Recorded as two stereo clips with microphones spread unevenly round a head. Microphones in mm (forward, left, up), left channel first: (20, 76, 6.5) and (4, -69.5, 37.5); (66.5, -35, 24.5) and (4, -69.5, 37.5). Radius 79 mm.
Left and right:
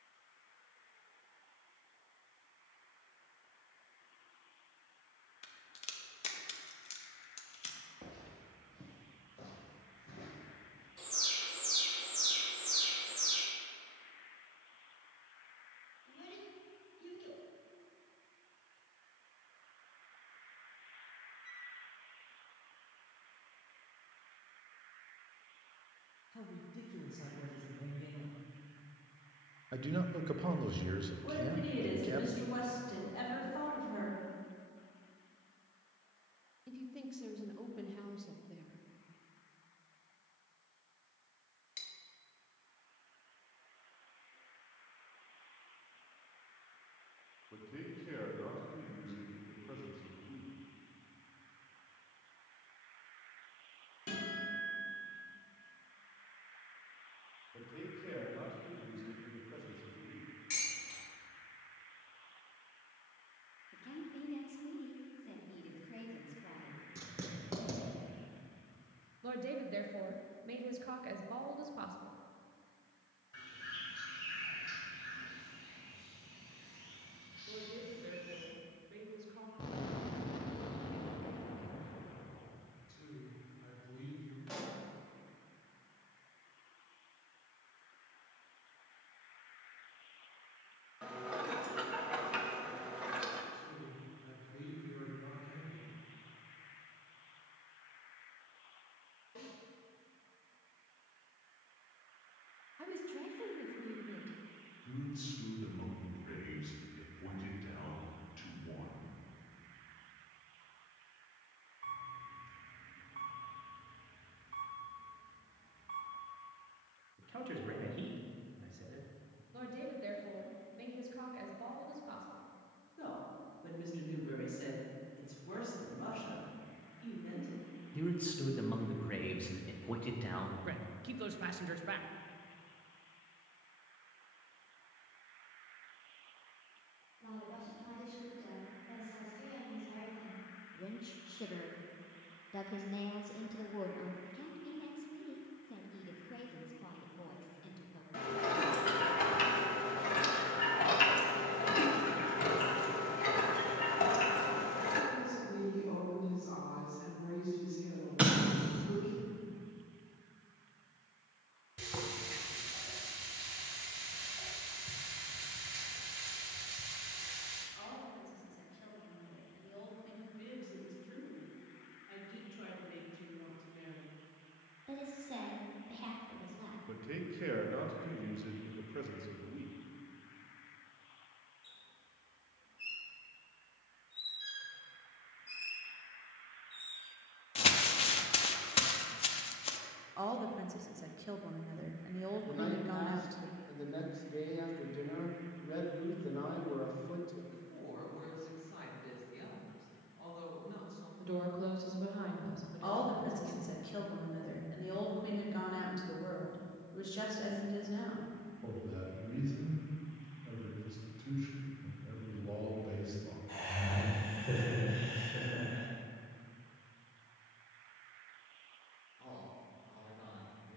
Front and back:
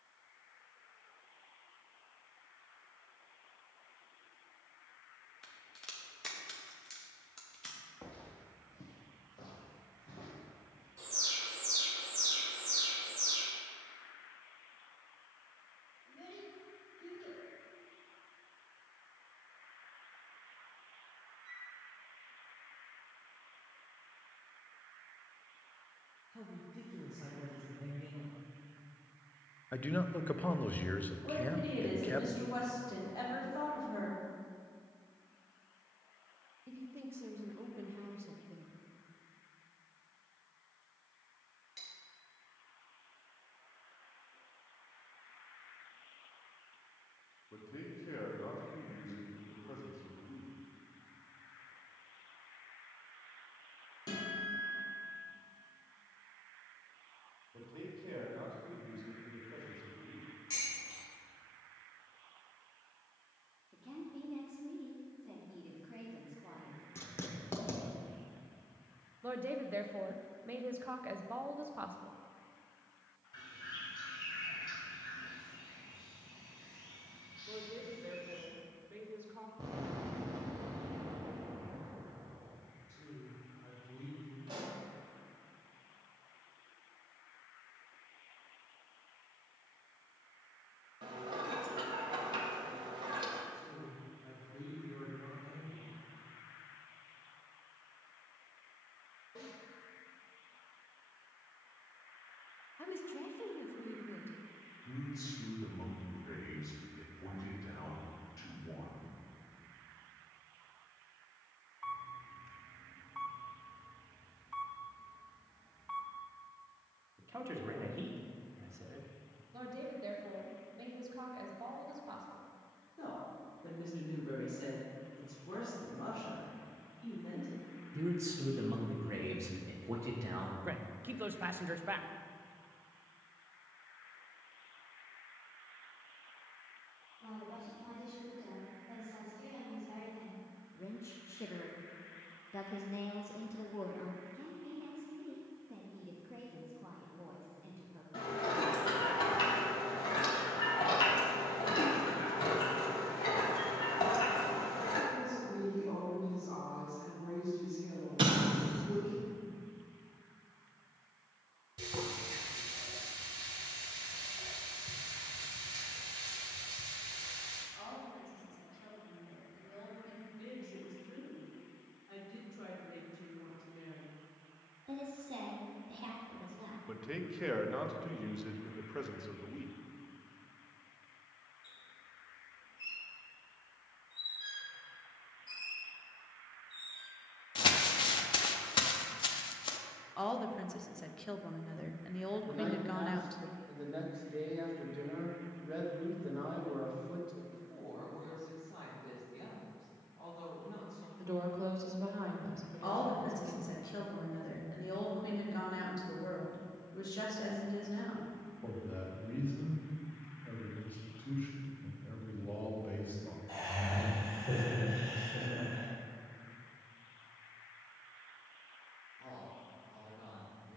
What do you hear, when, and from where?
5.4 s a crack: 105° left, 0.8 m
8.0 s footsteps: 50° right, 1.7 m; by 10.9 s 65° left, 3 m
11.0 s an alarm: 160° left, 1.9 m
16.1 s a child speaking: 80° left, 2.5 m
21.4 s a flute: 95° left, 1.9 m
26.3 s a man speaking: 115° left, 0.9 m
29.7 s a man speaking: 30° right, 0.5 m
31.2 s a woman speaking: 30° left, 2.5 m
36.7 s a woman speaking: 160° left, 0.7 m
41.8 s cutlery clinking: 115° left, 0.8 m
47.5 s a man speaking: 5° right, 1.3 m
54.1 s a guitar: 55° left, 2.5 m
57.5 s a man speaking: 175° left, 1.5 m
60.5 s dishes clattering: 80° left, 3.5 m
63.7 s a woman speaking: 120° left, 1.4 m
67.0 s writing: 30° right, 1.0 m
69.2 s a woman speaking: 85° right, 0.5 m
73.3 s a bird: 20° left, 2.5 m
77.5 s a woman speaking: 85° right, 1.5 m
79.6 s an explosion: 145° left, 0.6 m
82.9 s a man speaking: 95° left, 2 m
84.5 s a pop: 170° left, 0.9 m
91.0 s dishes clattering: straight behind, 0.7 m
93.5 s a man speaking: 90° left, 2 m
99.3 s a snare drum: 65° left, 2.5 m
102.8 s a woman speaking: 10° right, 1.0 m
104.8 s a man speaking: 65° left, 2 m
111.8 s a camera shutter: 65° right, 1.9 m
117.2 s a man speaking: 100° right, 1.1 m
119.5 s a woman speaking: 130° right, 1.4 m
123.0 s a woman speaking: 55° left, 2.5 m
127.9 s a man speaking: 155° left, 0.9 m
130.6 s a man speaking: 85° right, 0.6 m
137.2 s a woman speaking: 40° left, 3 m
140.7 s a woman speaking: 40° left, 0.6 m
144.2 s a woman speaking: 140° left, 0.8 m
148.1 s dishes clattering: 50° left, 1.1 m
155.1 s a woman speaking: 75° left, 1.8 m
158.2 s an explosion: straight behind, 0.7 m
161.8 s frying: 170° right, 1.8 m
167.8 s a woman speaking: 45° left, 2.5 m
170.3 s a woman speaking: 55° left, 2.5 m
174.9 s a woman speaking: 160° right, 1.6 m
176.9 s a man speaking: 65° right, 0.9 m
181.6 s a squeak: 30° left, 1.8 m
187.6 s crumpling: 30° left, 0.6 m
190.2 s a woman speaking: 25° right, 0.5 m
192.5 s a man speaking: 125° left, 1.2 m
197.5 s a woman speaking: 85° left, 2 m
201.2 s a woman speaking: 105° right, 1.3 m
202.8 s a woman speaking: 25° left, 1.8 m
208.6 s a man speaking: 30° right, 2 m
213.5 s laughter: 30° left, 3 m
219.2 s a man speaking: 40° left, 2.5 m